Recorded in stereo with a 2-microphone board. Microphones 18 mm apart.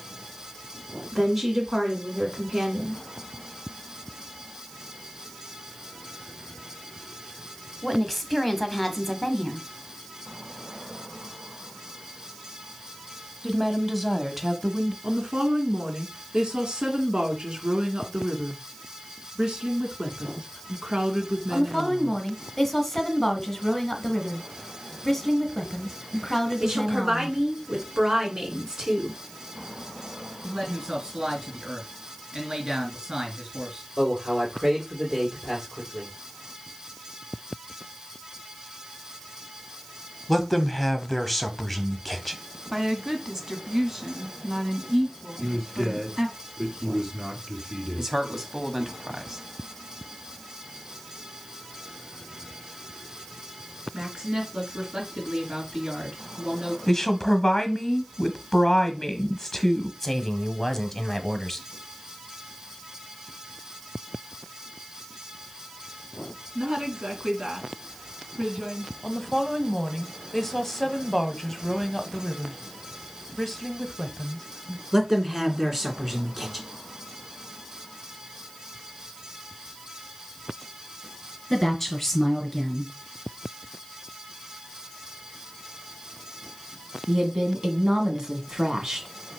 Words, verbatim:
Then she departed with her companion. What an experience I've had since I've been here. Did Madame desire to have the wind? On the following morning, they saw seven barges rowing up the river, bristling with weapons and crowded with men. On the following morning, they saw seven barges rowing up the river, bristling with weapons and crowded with men. It shall provide me with bride maidens too. He let himself slide to the earth and lay down beside his horse. Oh, how I prayed for the day to pass quickly. Let them have their suppers in the kitchen. By a good distribution, not an equal. He was dead, but he was not defeated. His heart was full of enterprise. Maxineff looked reflectively about the yard, while no... They shall provide me with bride maidens, too. Saving you wasn't in my orders. Not exactly that. Rejoined. On the following morning, they saw seven barges rowing up the river, bristling with weapons. Let them have their suppers in the kitchen. The bachelor smiled again. He had been ignominiously thrashed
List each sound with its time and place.
1.1 s a woman speaking: 5° right (ahead or behind), 2 m
7.8 s a woman speaking: 10° left (ahead or behind), 1.1 m
13.4 s a woman speaking: 5° right (ahead or behind), 1.0 m
15.0 s a woman speaking: 60° right (ahead or behind), 1.9 m
21.5 s a woman speaking: 15° left (ahead or behind), 1.5 m
26.6 s a woman speaking: 35° right (ahead or behind), 3 m
30.4 s a man speaking: 40° right (ahead or behind), 3 m
34.0 s a man speaking: 10° right (ahead or behind), 3 m
40.3 s a man speaking: 15° left (ahead or behind), 1.0 m
42.7 s a woman speaking: 20° right (ahead or behind), 1.3 m
45.4 s a man speaking: 30° right (ahead or behind), 3.5 m
48.0 s a man speaking: 20° right (ahead or behind), 1.3 m
53.9 s a woman speaking: 35° right (ahead or behind), 2.5 m
56.9 s a woman speaking: 25° left (ahead or behind), 1.2 m
60.0 s a man speaking: 25° left (ahead or behind), 1.0 m
66.5 s a woman speaking: 55° right (ahead or behind), 2.0 m
69.0 s a woman speaking: 25° left (ahead or behind), 1.0 m
74.9 s a man speaking: 15° right (ahead or behind), 2.5 m
81.5 s a woman speaking: 15° left (ahead or behind), 2 m
87.1 s a woman speaking: 35° right (ahead or behind), 1.9 m